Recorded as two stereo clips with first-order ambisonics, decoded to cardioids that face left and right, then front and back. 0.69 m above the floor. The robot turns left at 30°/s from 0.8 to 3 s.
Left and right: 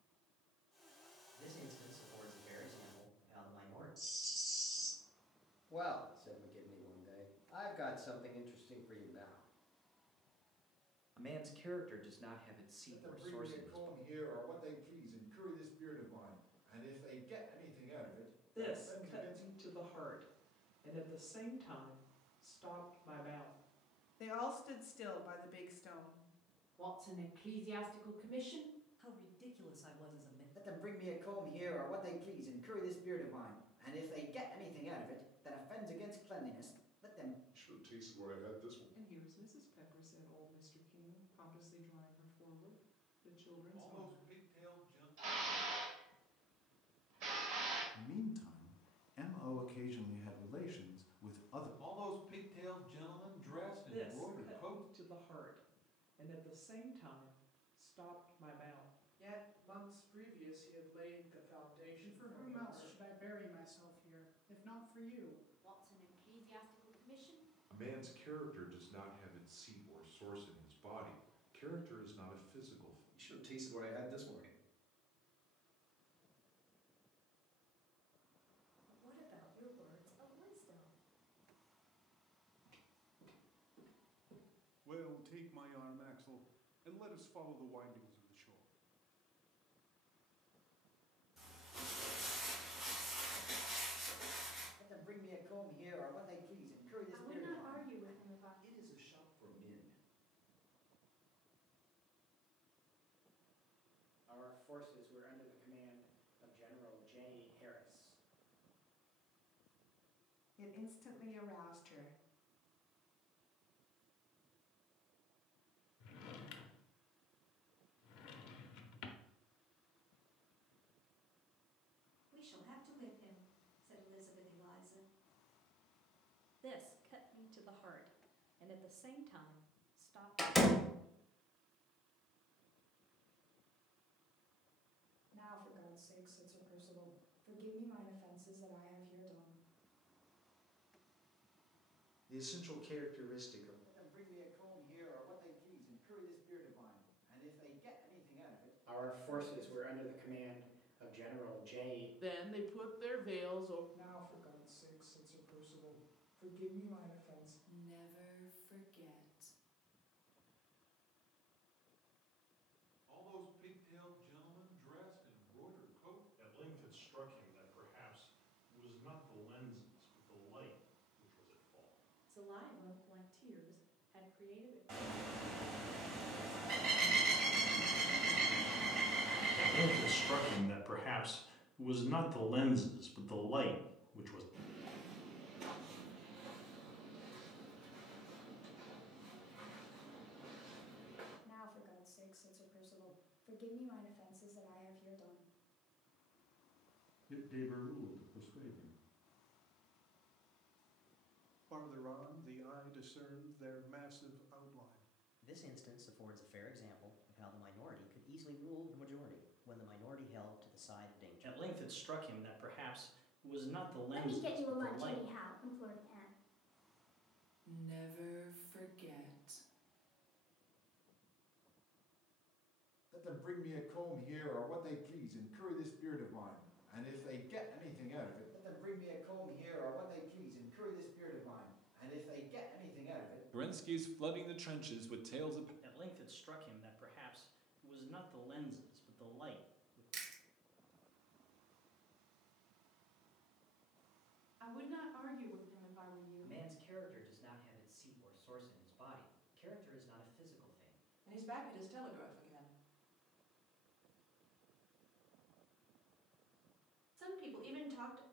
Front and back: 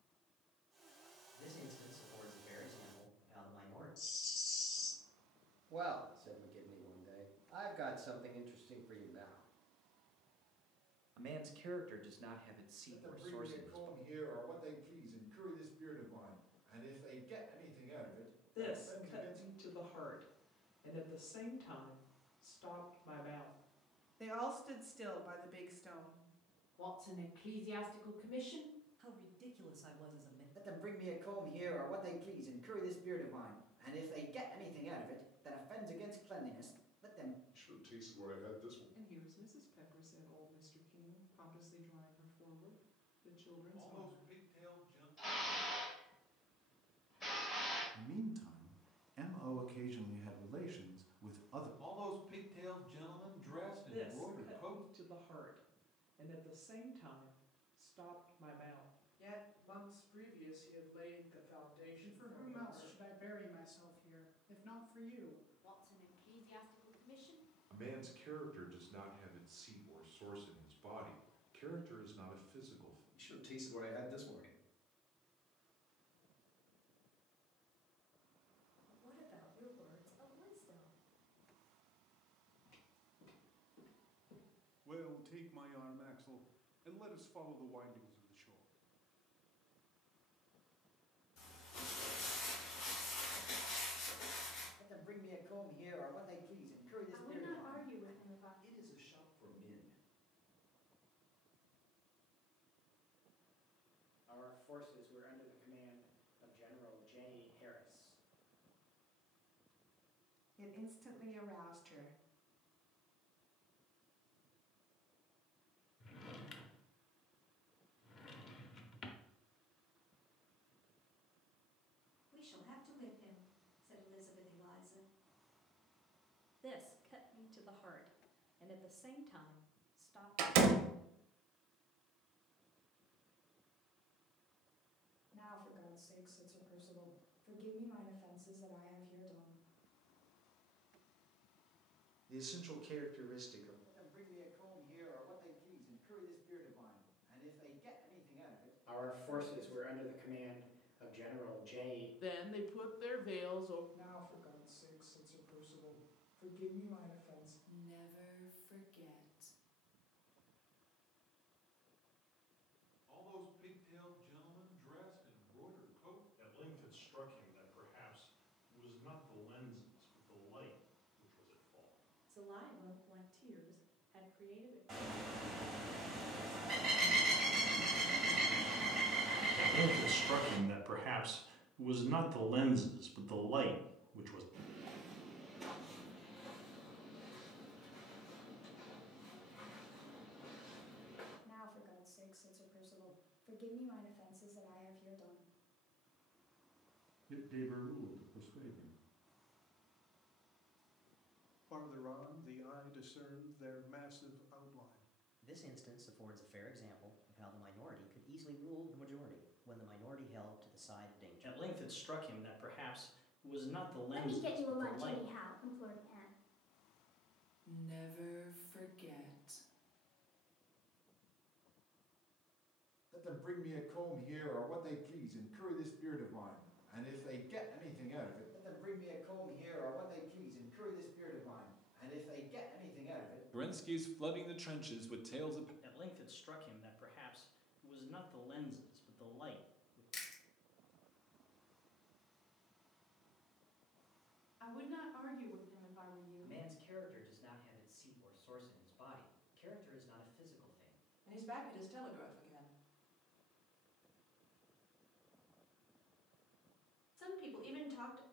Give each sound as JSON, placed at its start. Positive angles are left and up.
{"t": 1.3, "sound": "a man speaking", "azimuth_deg": -15, "distance_m": 2.5}
{"t": 4.0, "sound": "a rattle", "azimuth_deg": -15, "distance_m": 1.8}
{"t": 5.7, "sound": "a man speaking", "azimuth_deg": 155, "distance_m": 0.7}
{"t": 11.2, "sound": "a man speaking", "azimuth_deg": -165, "distance_m": 0.8}
{"t": 12.9, "sound": "a man speaking", "azimuth_deg": -130, "distance_m": 1.5}
{"t": 18.6, "sound": "a woman speaking", "azimuth_deg": 0, "distance_m": 2.0}
{"t": 24.2, "sound": "a woman speaking", "azimuth_deg": 95, "distance_m": 0.7}
{"t": 26.8, "sound": "a woman speaking", "azimuth_deg": -10, "distance_m": 1.6}
{"t": 29.0, "sound": "a man speaking", "azimuth_deg": 160, "distance_m": 0.9}
{"t": 30.6, "sound": "a man speaking", "azimuth_deg": -160, "distance_m": 0.9}
{"t": 37.5, "sound": "a man speaking", "azimuth_deg": -45, "distance_m": 2.0}
{"t": 38.9, "sound": "a woman speaking", "azimuth_deg": 45, "distance_m": 1.7}
{"t": 43.7, "sound": "a man speaking", "azimuth_deg": -65, "distance_m": 2.0}
{"t": 45.2, "sound": "dishes clattering", "azimuth_deg": -75, "distance_m": 1.8}
{"t": 47.9, "sound": "a man speaking", "azimuth_deg": 125, "distance_m": 0.7}
{"t": 51.8, "sound": "a man speaking", "azimuth_deg": 75, "distance_m": 1.2}
{"t": 53.9, "sound": "a woman speaking", "azimuth_deg": -130, "distance_m": 0.7}
{"t": 59.2, "sound": "a woman speaking", "azimuth_deg": -15, "distance_m": 1.8}
{"t": 62.0, "sound": "a man speaking", "azimuth_deg": -10, "distance_m": 2.5}
{"t": 65.6, "sound": "a woman speaking", "azimuth_deg": -15, "distance_m": 1.3}
{"t": 67.7, "sound": "a man speaking", "azimuth_deg": -130, "distance_m": 1.3}
{"t": 73.2, "sound": "a man speaking", "azimuth_deg": -25, "distance_m": 1.9}
{"t": 78.9, "sound": "a woman speaking", "azimuth_deg": -80, "distance_m": 1.7}
{"t": 82.7, "sound": "footsteps", "azimuth_deg": -45, "distance_m": 2.5}
{"t": 84.8, "sound": "a man speaking", "azimuth_deg": -110, "distance_m": 0.6}
{"t": 91.4, "sound": "crumpling", "azimuth_deg": -15, "distance_m": 2.0}
{"t": 94.8, "sound": "a man speaking", "azimuth_deg": 10, "distance_m": 1.3}
{"t": 97.1, "sound": "a woman speaking", "azimuth_deg": -45, "distance_m": 2.5}
{"t": 98.6, "sound": "a man speaking", "azimuth_deg": -50, "distance_m": 2.5}
{"t": 104.3, "sound": "a man speaking", "azimuth_deg": -20, "distance_m": 1.8}
{"t": 110.6, "sound": "a woman speaking", "azimuth_deg": 100, "distance_m": 0.9}
{"t": 116.0, "sound": "a drawer", "azimuth_deg": 60, "distance_m": 0.5}
{"t": 122.3, "sound": "a woman speaking", "azimuth_deg": -60, "distance_m": 1.6}
{"t": 126.6, "sound": "a woman speaking", "azimuth_deg": -95, "distance_m": 0.9}
{"t": 130.4, "sound": "a door slam", "azimuth_deg": 180, "distance_m": 0.7}
{"t": 135.3, "sound": "a woman speaking", "azimuth_deg": -75, "distance_m": 2.0}
{"t": 142.3, "sound": "a man speaking", "azimuth_deg": -175, "distance_m": 0.8}
{"t": 143.8, "sound": "a man speaking", "azimuth_deg": -105, "distance_m": 1.8}
{"t": 148.9, "sound": "a man speaking", "azimuth_deg": -50, "distance_m": 2.5}
{"t": 152.2, "sound": "a woman speaking", "azimuth_deg": 0, "distance_m": 0.5}
{"t": 153.9, "sound": "a woman speaking", "azimuth_deg": -20, "distance_m": 2.5}
{"t": 157.7, "sound": "a woman speaking", "azimuth_deg": 35, "distance_m": 1.2}
{"t": 163.1, "sound": "a man speaking", "azimuth_deg": -70, "distance_m": 2.5}
{"t": 166.4, "sound": "a man speaking", "azimuth_deg": -30, "distance_m": 2.0}
{"t": 172.3, "sound": "a woman speaking", "azimuth_deg": -120, "distance_m": 1.5}
{"t": 174.9, "sound": "a bird", "azimuth_deg": -110, "distance_m": 1.8}
{"t": 179.6, "sound": "a man speaking", "azimuth_deg": 165, "distance_m": 0.8}
{"t": 184.5, "sound": "footsteps", "azimuth_deg": -155, "distance_m": 0.8}
{"t": 191.4, "sound": "a woman speaking", "azimuth_deg": 60, "distance_m": 0.9}
{"t": 197.3, "sound": "a man speaking", "azimuth_deg": 145, "distance_m": 0.9}
{"t": 201.7, "sound": "a man speaking", "azimuth_deg": -40, "distance_m": 0.7}
{"t": 205.4, "sound": "a man speaking", "azimuth_deg": 85, "distance_m": 0.7}
{"t": 211.4, "sound": "a man speaking", "azimuth_deg": -65, "distance_m": 0.8}
{"t": 214.1, "sound": "a woman speaking", "azimuth_deg": 40, "distance_m": 1.0}
{"t": 217.7, "sound": "a woman speaking", "azimuth_deg": -80, "distance_m": 2.0}
{"t": 223.1, "sound": "a man speaking", "azimuth_deg": 75, "distance_m": 1.0}
{"t": 228.5, "sound": "a man speaking", "azimuth_deg": -80, "distance_m": 2.5}
{"t": 233.5, "sound": "a man speaking", "azimuth_deg": -90, "distance_m": 0.6}
{"t": 235.8, "sound": "a man speaking", "azimuth_deg": -35, "distance_m": 0.6}
{"t": 240.1, "sound": "chewing", "azimuth_deg": -60, "distance_m": 0.8}
{"t": 244.6, "sound": "a woman speaking", "azimuth_deg": -50, "distance_m": 1.8}
{"t": 246.4, "sound": "a man speaking", "azimuth_deg": -25, "distance_m": 2.5}
{"t": 251.3, "sound": "a woman speaking", "azimuth_deg": -75, "distance_m": 2.0}
{"t": 257.2, "sound": "a woman speaking", "azimuth_deg": -40, "distance_m": 2.0}